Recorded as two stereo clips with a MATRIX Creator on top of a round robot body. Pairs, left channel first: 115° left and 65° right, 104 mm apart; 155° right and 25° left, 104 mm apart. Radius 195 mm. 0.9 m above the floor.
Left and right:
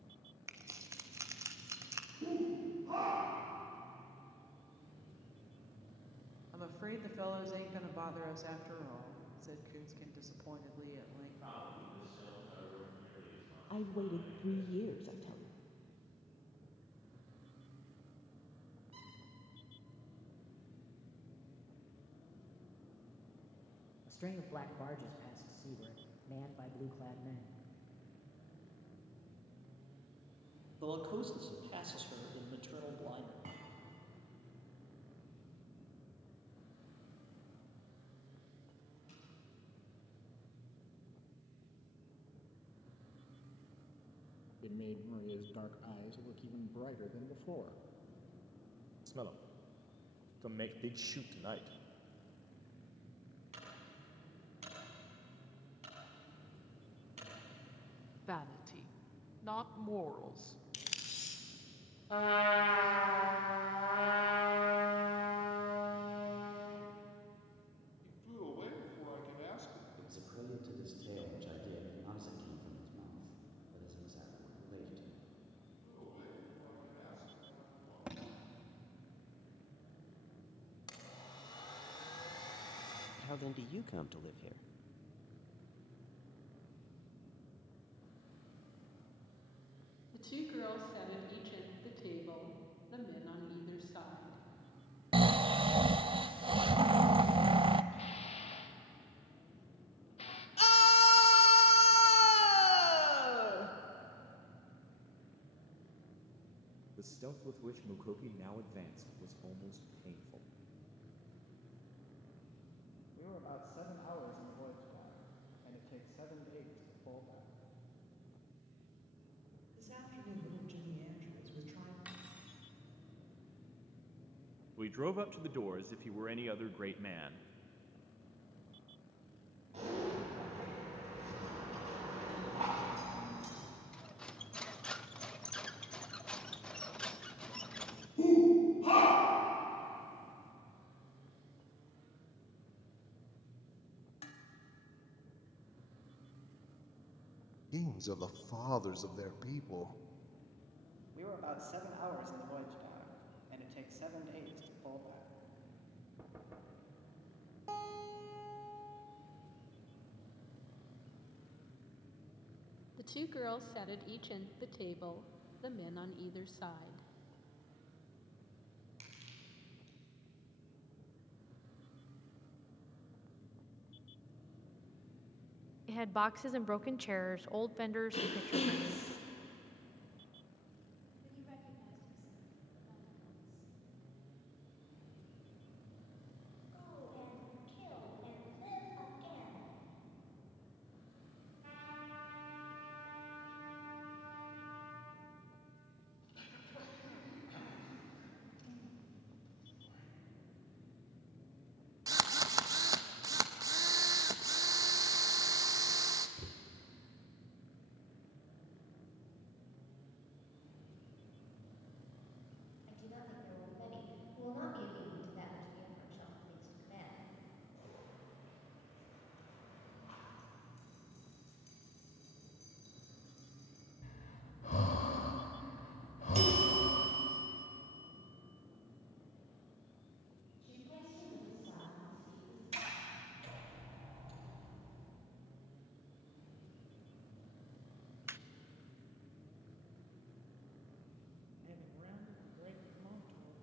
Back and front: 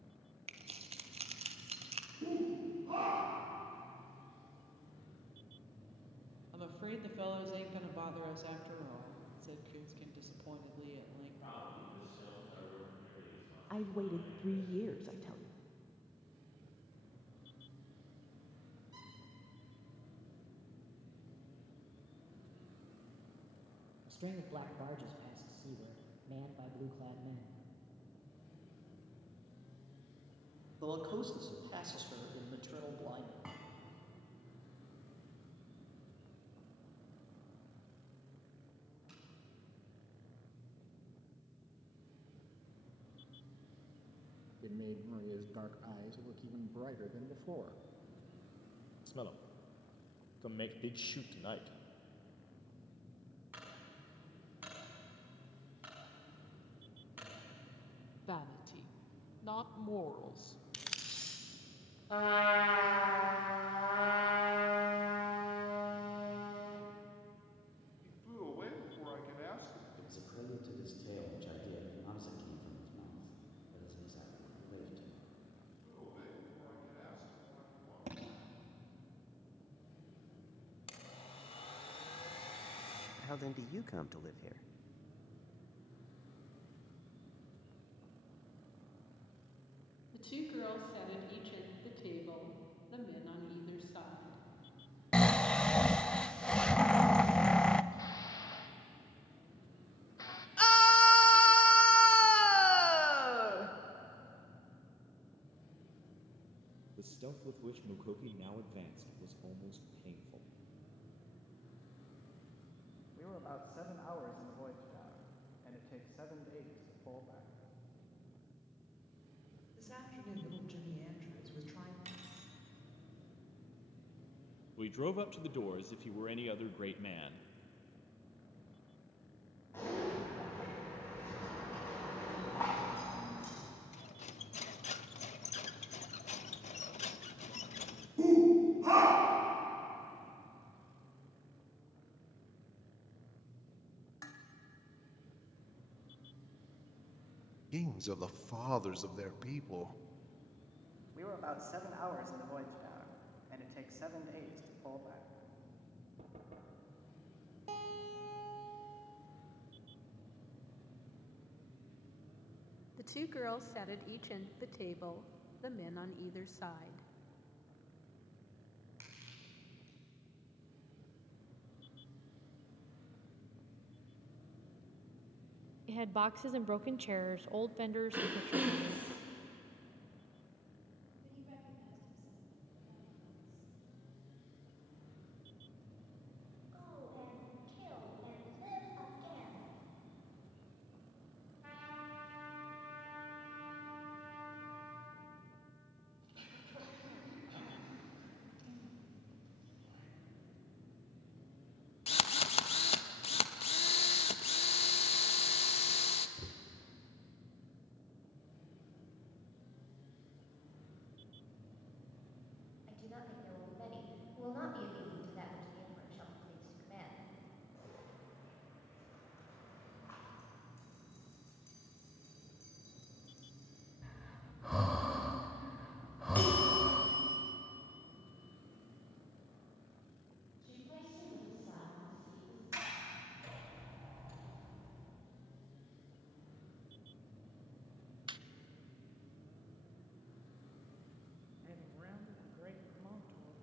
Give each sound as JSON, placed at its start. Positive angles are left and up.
{"t": 0.5, "sound": "keys jangling", "azimuth_deg": 0, "distance_m": 1.3}
{"t": 2.2, "sound": "a shout", "azimuth_deg": -15, "distance_m": 2.0}
{"t": 6.5, "sound": "a woman speaking", "azimuth_deg": -5, "distance_m": 2.5}
{"t": 11.4, "sound": "a man speaking", "azimuth_deg": -135, "distance_m": 8.5}
{"t": 13.7, "sound": "a woman speaking", "azimuth_deg": 120, "distance_m": 1.4}
{"t": 18.9, "sound": "a squeak", "azimuth_deg": -35, "distance_m": 7.5}
{"t": 24.1, "sound": "a man speaking", "azimuth_deg": 50, "distance_m": 1.6}
{"t": 30.8, "sound": "a man speaking", "azimuth_deg": -30, "distance_m": 2.0}
{"t": 33.4, "sound": "a thud", "azimuth_deg": -60, "distance_m": 3.5}
{"t": 39.1, "sound": "tapping", "azimuth_deg": 110, "distance_m": 9.5}
{"t": 44.6, "sound": "a man speaking", "azimuth_deg": 75, "distance_m": 0.9}
{"t": 49.1, "sound": "a man speaking", "azimuth_deg": -120, "distance_m": 1.3}
{"t": 53.5, "sound": "a clunk", "azimuth_deg": -50, "distance_m": 8.0}
{"t": 58.3, "sound": "a woman speaking", "azimuth_deg": -170, "distance_m": 1.0}
{"t": 60.7, "sound": "tape being pulled", "azimuth_deg": 120, "distance_m": 0.6}
{"t": 62.1, "sound": "a trumpet", "azimuth_deg": 155, "distance_m": 2.5}
{"t": 68.0, "sound": "a man speaking", "azimuth_deg": 130, "distance_m": 3.5}
{"t": 70.0, "sound": "a man speaking", "azimuth_deg": -115, "distance_m": 4.0}
{"t": 75.6, "sound": "a man speaking", "azimuth_deg": 125, "distance_m": 8.0}
{"t": 78.1, "sound": "a thud", "azimuth_deg": 15, "distance_m": 5.0}
{"t": 80.9, "sound": "a blender", "azimuth_deg": 165, "distance_m": 2.5}
{"t": 83.2, "sound": "a man speaking", "azimuth_deg": 140, "distance_m": 0.6}
{"t": 90.1, "sound": "a woman speaking", "azimuth_deg": 165, "distance_m": 3.0}
{"t": 95.1, "sound": "snoring", "azimuth_deg": -80, "distance_m": 0.9}
{"t": 97.9, "sound": "dishes clattering", "azimuth_deg": 145, "distance_m": 0.9}
{"t": 100.6, "sound": "a scream", "azimuth_deg": 125, "distance_m": 1.8}
{"t": 107.0, "sound": "a man speaking", "azimuth_deg": -5, "distance_m": 0.9}
{"t": 113.2, "sound": "a man speaking", "azimuth_deg": 125, "distance_m": 1.9}
{"t": 119.8, "sound": "a woman speaking", "azimuth_deg": -70, "distance_m": 4.5}
{"t": 122.0, "sound": "cutlery clinking", "azimuth_deg": 10, "distance_m": 1.4}
{"t": 124.8, "sound": "a man speaking", "azimuth_deg": -135, "distance_m": 0.7}
{"t": 129.7, "sound": "a zipper", "azimuth_deg": -90, "distance_m": 9.0}
{"t": 133.9, "sound": "cutlery clinking", "azimuth_deg": -165, "distance_m": 0.5}
{"t": 138.2, "sound": "a shout", "azimuth_deg": 85, "distance_m": 2.5}
{"t": 144.2, "sound": "dishes clattering", "azimuth_deg": 140, "distance_m": 1.6}
{"t": 147.7, "sound": "a man speaking", "azimuth_deg": 105, "distance_m": 1.0}
{"t": 151.2, "sound": "a man speaking", "azimuth_deg": -45, "distance_m": 2.5}
{"t": 156.2, "sound": "knocking", "azimuth_deg": 5, "distance_m": 2.0}
{"t": 157.7, "sound": "a guitar", "azimuth_deg": 0, "distance_m": 1.2}
{"t": 163.0, "sound": "a woman speaking", "azimuth_deg": 145, "distance_m": 1.1}
{"t": 169.0, "sound": "crushing", "azimuth_deg": -45, "distance_m": 4.5}
{"t": 175.9, "sound": "a woman speaking", "azimuth_deg": 25, "distance_m": 0.5}
{"t": 178.1, "sound": "throat clearing", "azimuth_deg": 95, "distance_m": 1.9}
{"t": 181.2, "sound": "a woman speaking", "azimuth_deg": 20, "distance_m": 3.0}
{"t": 186.7, "sound": "a woman speaking", "azimuth_deg": 80, "distance_m": 7.0}
{"t": 191.6, "sound": "a trumpet", "azimuth_deg": -55, "distance_m": 5.5}
{"t": 196.2, "sound": "throat clearing", "azimuth_deg": 70, "distance_m": 4.0}
{"t": 202.1, "sound": "a drill", "azimuth_deg": -125, "distance_m": 0.6}
{"t": 206.4, "sound": "a thud", "azimuth_deg": -30, "distance_m": 1.5}
{"t": 212.9, "sound": "a woman speaking", "azimuth_deg": 120, "distance_m": 6.5}
{"t": 217.8, "sound": "a zipper", "azimuth_deg": 135, "distance_m": 7.0}
{"t": 224.0, "sound": "breathing", "azimuth_deg": 110, "distance_m": 1.0}
{"t": 226.3, "sound": "a bell", "azimuth_deg": -80, "distance_m": 5.0}
{"t": 230.6, "sound": "a woman speaking", "azimuth_deg": 150, "distance_m": 6.0}
{"t": 232.7, "sound": "a sliding door", "azimuth_deg": -45, "distance_m": 8.5}
{"t": 238.3, "sound": "laughter", "azimuth_deg": -5, "distance_m": 0.9}
{"t": 241.6, "sound": "a man speaking", "azimuth_deg": -50, "distance_m": 2.0}